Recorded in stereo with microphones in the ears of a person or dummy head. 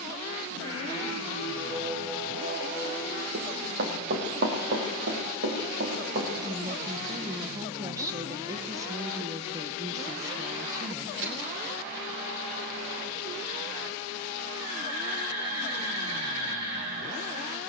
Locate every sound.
0.5 s singing: 70° right (ahead or behind), 9.5 m
3.3 s running footsteps: 50° right (ahead or behind), 3.5 m; by 6.3 s 55° right (ahead or behind), 5 m
6.4 s a woman speaking: 20° right (ahead or behind), 1.3 m
11.2 s scissors: 65° right (ahead or behind), 3 m
14.6 s a bird: 85° right, 8.5 m